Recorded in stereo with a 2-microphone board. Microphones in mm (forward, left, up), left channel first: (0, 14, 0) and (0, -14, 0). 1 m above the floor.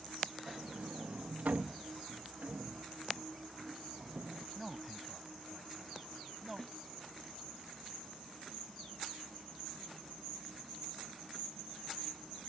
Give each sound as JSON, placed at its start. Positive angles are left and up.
{"t": 0.5, "sound": "a sliding door", "side_deg": -80}
{"t": 4.5, "sound": "a man speaking", "side_deg": -5}
{"t": 6.6, "sound": "a snare drum", "side_deg": 15}